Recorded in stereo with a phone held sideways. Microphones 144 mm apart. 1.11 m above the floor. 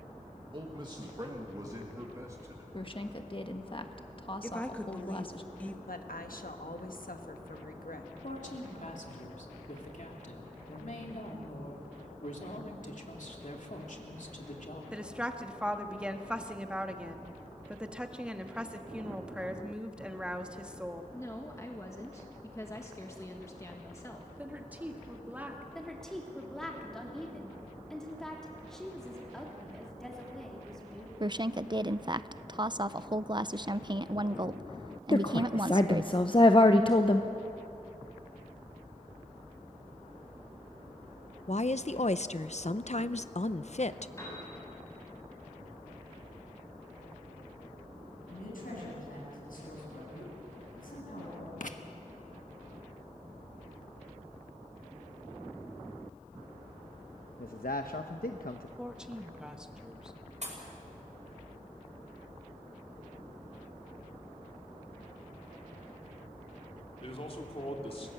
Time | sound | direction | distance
0.5 | a man speaking | 35° right (ahead or behind) | 1.6 m
2.7 | a woman speaking | 35° left (ahead or behind) | 1.4 m
4.4 | a woman speaking | 10° left (ahead or behind) | 1.6 m
5.9 | a woman speaking | 80° left | 1.4 m
8.2 | a woman speaking | 60° left (ahead or behind) | 3 m
14.9 | a woman speaking | 5° right (ahead or behind) | 1.3 m
21.1 | a woman speaking | 20° left (ahead or behind) | 1.6 m
24.4 | a woman speaking | 10° right (ahead or behind) | 2 m
25.8 | a woman speaking | 5° left (ahead or behind) | 3 m
31.2 | a woman speaking | 30° right (ahead or behind) | 0.5 m
35.1 | a woman speaking | 35° left (ahead or behind) | 0.8 m
41.5 | a woman speaking | 50° left (ahead or behind) | 0.6 m
44.2 | a piano | 20° left (ahead or behind) | 9 m
48.3 | a woman speaking | 75° left (ahead or behind) | 10 m
51.6 | writing | 65° left (ahead or behind) | 1.3 m
57.4 | a man speaking | 85° left | 0.8 m
58.8 | a woman speaking | 5° right (ahead or behind) | 1.3 m
60.4 | a pop | 55° right (ahead or behind) | 5 m
67.0 | a man speaking | 45° left (ahead or behind) | 3 m